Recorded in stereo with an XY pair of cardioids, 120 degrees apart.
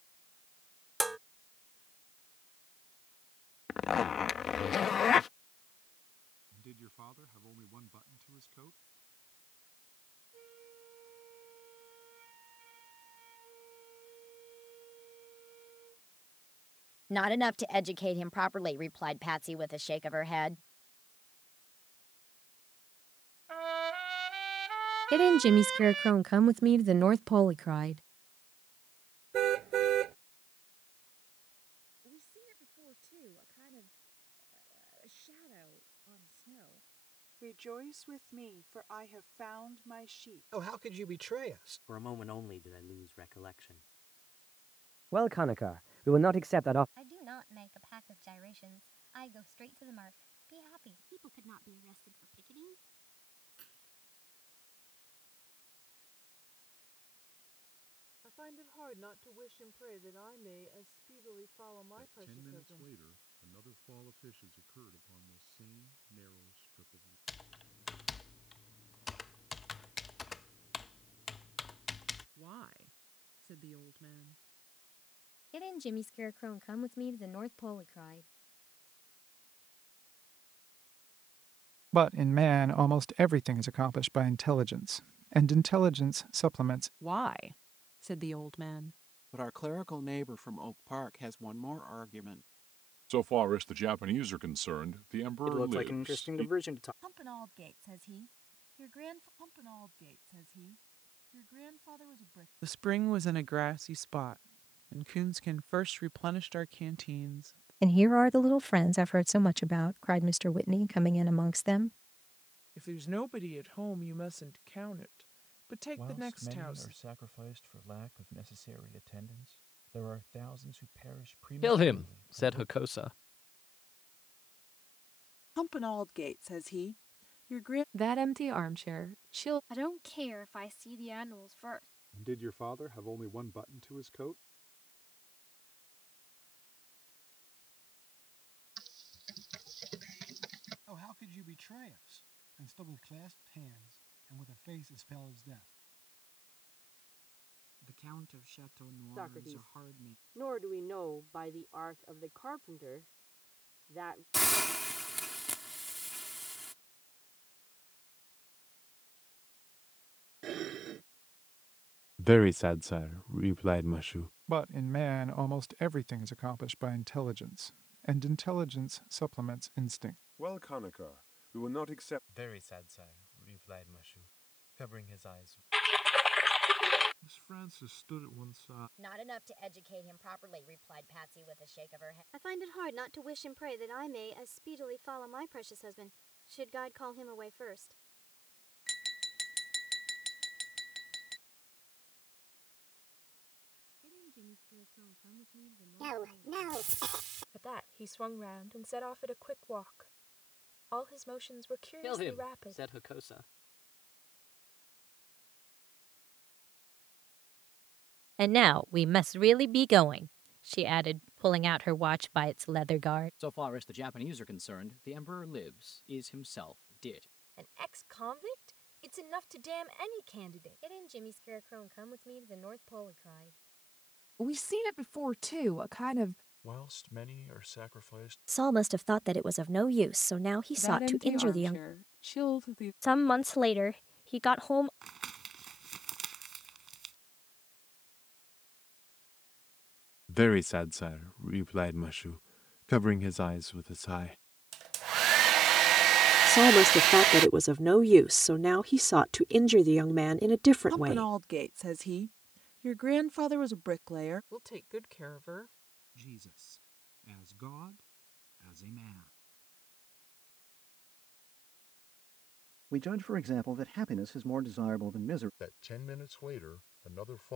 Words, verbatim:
Did your father have only one button to his coat? Not enough to educate him properly, replied Patsy with a shake of her head. Get in, Jimmy Scarecrow, and come with me to the North Pole, he cried. We've seen it before, too, a kind of uh, a shadow on snow. Rejoice with me, for I have found my sheep. Oh, how could you betray us? For a moment only did I lose recollection. Well, Conacher, we will not accept that offer. I do not make a pack of gyrations. I go straight to the mark. Be happy. People could not be arrested for picketing. I find it hard not to wish and pray that I may as speedily follow my But precious ten minutes husband. Later, another fall of fishes occurred upon this same narrow strip of land. Why? Said the old man. Get in, Jimmy Scarecrow, and come with me to the North Pole, he cried. But in man, almost everything is accomplished by intelligence, and intelligence supplements. Why? Said the old man. But our clerical neighbor from Oak Park has one more argument. So far as the Japanese are concerned, the Emperor lives. It looks lives. like an interesting diversion to talk. Pump and Aldgate, says he. Your grandfather. Pump and Aldgate, says he. Your grandfather was a brick. The spring was in a grassy spot, and Coonskin first replenished our canteens. And here are the little friends I've heard so much about, cried Mister Whitney, coming in amongst them. If there's nobody at home, you mustn't count it. But take Whilst the next many house. Are sacrificed for lack of necessary attendance, there are thousands who perish prematurely. Kill him, said Hokosa. Pump and Aldgate, says he. Your grand that empty armchair. Chill. I don't care if I see the animals first. Did your father have only one button to his coat? Oh, how could you betray us? And stood with clasped hands and with a face as pale as death. The Count of Chateau Noir Socrates. Is a hard man. Nor do we know by the art of the carpenter that... Very sad, sire, replied Mashu. But in man, almost everything is accomplished by intelligence, and intelligence supplements instinct. Well, Conacher, we will not accept... Very sad, sire, replied Mashu, covering his eyes. Miss Frances stood at one side. Not enough to educate him properly, replied Patsy with a shake of her head. I find it hard not to wish and pray that I may as speedily follow my precious husband, should God call him away first. Get in, Jimmy Scarecrow, and come with me to the north. No, no! At that, he swung round and set off at a quick walk. All his motions were curiously Kill him, rapid. Said Hokosa. And now we must really be going, she added, pulling out her watch by its leather guard. So far as the Japanese are concerned, the Emperor lives, is himself dead. An ex-convict? It's enough to damn any candidate. Get in, Jimmy Scarecrow, and come with me to the North Pole, he cried. We've seen it before, too, a kind of... Whilst many are sacrificed... Saul must have thought that it was of no use, so now he sought to injure the young... Chilled the... Some months later, he got home... Very sad, sire, replied Mashu, covering his eyes with a sigh. Saul must have thought that it was of no use, so now he sought to injure the young man in a different way. Pump and Aldgate, says he. Your grandfather was a bricklayer. We'll take good care of her. Jesus, as God, as a man. We judge, for example, that happiness is more desirable than misery. That ten minutes later, another fall.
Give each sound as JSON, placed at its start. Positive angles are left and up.
{"t": 1.0, "sound": "dishes clattering", "azimuth_deg": -10}
{"t": 3.7, "sound": "a zipper", "azimuth_deg": 45}
{"t": 6.5, "sound": "a man speaking", "azimuth_deg": -70}
{"t": 10.3, "sound": "a flute", "azimuth_deg": -65}
{"t": 17.1, "sound": "a woman speaking", "azimuth_deg": 5}
{"t": 23.5, "sound": "a trumpet", "azimuth_deg": -35}
{"t": 25.1, "sound": "a woman speaking", "azimuth_deg": -50}
{"t": 29.3, "sound": "a car horn", "azimuth_deg": -60}
{"t": 32.0, "sound": "a woman speaking", "azimuth_deg": -70}
{"t": 37.4, "sound": "a woman speaking", "azimuth_deg": -35}
{"t": 40.5, "sound": "a man speaking", "azimuth_deg": -40}
{"t": 41.9, "sound": "a man speaking", "azimuth_deg": 60}
{"t": 45.1, "sound": "a man speaking", "azimuth_deg": -25}
{"t": 47.0, "sound": "a woman speaking", "azimuth_deg": -55}
{"t": 51.1, "sound": "a woman speaking", "azimuth_deg": -70}
{"t": 53.5, "sound": "keys jangling", "azimuth_deg": -60}
{"t": 58.2, "sound": "a woman speaking", "azimuth_deg": -10}
{"t": 62.0, "sound": "a man speaking", "azimuth_deg": -55}
{"t": 67.3, "sound": "typing on a keyboard", "azimuth_deg": 25}
{"t": 72.4, "sound": "a woman speaking", "azimuth_deg": -70}
{"t": 75.5, "sound": "a woman speaking", "azimuth_deg": 40}
{"t": 81.9, "sound": "a man speaking", "azimuth_deg": -45}
{"t": 87.0, "sound": "a woman speaking", "azimuth_deg": -10}
{"t": 89.3, "sound": "a woman speaking", "azimuth_deg": 0}
{"t": 93.1, "sound": "a man speaking", "azimuth_deg": -65}
{"t": 95.5, "sound": "a man speaking", "azimuth_deg": 25}
{"t": 97.0, "sound": "a woman speaking", "azimuth_deg": -50}
{"t": 99.4, "sound": "a woman speaking", "azimuth_deg": -60}
{"t": 102.6, "sound": "a woman speaking", "azimuth_deg": -70}
{"t": 107.8, "sound": "a woman speaking", "azimuth_deg": 0}
{"t": 112.8, "sound": "a woman speaking", "azimuth_deg": -5}
{"t": 116.0, "sound": "a man speaking", "azimuth_deg": -35}
{"t": 121.6, "sound": "a man speaking", "azimuth_deg": 40}
{"t": 125.6, "sound": "a woman speaking", "azimuth_deg": 35}
{"t": 127.9, "sound": "a woman speaking", "azimuth_deg": -40}
{"t": 129.7, "sound": "a woman speaking", "azimuth_deg": 0}
{"t": 132.1, "sound": "a man speaking", "azimuth_deg": -10}
{"t": 138.8, "sound": "typing on a keyboard", "azimuth_deg": -45}
{"t": 140.9, "sound": "a man speaking", "azimuth_deg": -50}
{"t": 147.8, "sound": "a man speaking", "azimuth_deg": -65}
{"t": 149.2, "sound": "a man speaking", "azimuth_deg": -25}
{"t": 154.3, "sound": "a hiss", "azimuth_deg": 0}
{"t": 160.4, "sound": "dishes clattering", "azimuth_deg": -55}
{"t": 162.2, "sound": "a man speaking", "azimuth_deg": 0}
{"t": 164.5, "sound": "a man speaking", "azimuth_deg": -45}
{"t": 170.4, "sound": "a man speaking", "azimuth_deg": 10}
{"t": 172.3, "sound": "a man speaking", "azimuth_deg": 30}
{"t": 175.7, "sound": "typing on a keyboard", "azimuth_deg": 15}
{"t": 177.2, "sound": "a man speaking", "azimuth_deg": -65}
{"t": 179.0, "sound": "a woman speaking", "azimuth_deg": -20}
{"t": 182.3, "sound": "a woman speaking", "azimuth_deg": -40}
{"t": 188.9, "sound": "tapping", "azimuth_deg": 5}
{"t": 194.0, "sound": "a woman speaking", "azimuth_deg": -70}
{"t": 196.0, "sound": "a cough", "azimuth_deg": -60}
{"t": 197.5, "sound": "a woman speaking", "azimuth_deg": 0}
{"t": 202.0, "sound": "a man speaking", "azimuth_deg": 65}
{"t": 208.4, "sound": "a woman speaking", "azimuth_deg": -65}
{"t": 213.4, "sound": "a man speaking", "azimuth_deg": 30}
{"t": 217.6, "sound": "a woman speaking", "azimuth_deg": -50}
{"t": 220.8, "sound": "a woman speaking", "azimuth_deg": -40}
{"t": 224.4, "sound": "a woman speaking", "azimuth_deg": -5}
{"t": 226.6, "sound": "a man speaking", "azimuth_deg": 55}
{"t": 228.5, "sound": "a woman speaking", "azimuth_deg": -20}
{"t": 230.8, "sound": "a woman speaking", "azimuth_deg": 65}
{"t": 233.0, "sound": "a woman speaking", "azimuth_deg": 20}
{"t": 235.0, "sound": "crumpling", "azimuth_deg": -40}
{"t": 240.3, "sound": "a man speaking", "azimuth_deg": 20}
{"t": 244.7, "sound": "a hair dryer", "azimuth_deg": -65}
{"t": 246.5, "sound": "a woman speaking", "azimuth_deg": -10}
{"t": 250.9, "sound": "a woman speaking", "azimuth_deg": -45}
{"t": 254.5, "sound": "a woman speaking", "azimuth_deg": 0}
{"t": 256.1, "sound": "a man speaking", "azimuth_deg": -65}
{"t": 262.9, "sound": "a man speaking", "azimuth_deg": -50}
{"t": 265.6, "sound": "a man speaking", "azimuth_deg": 55}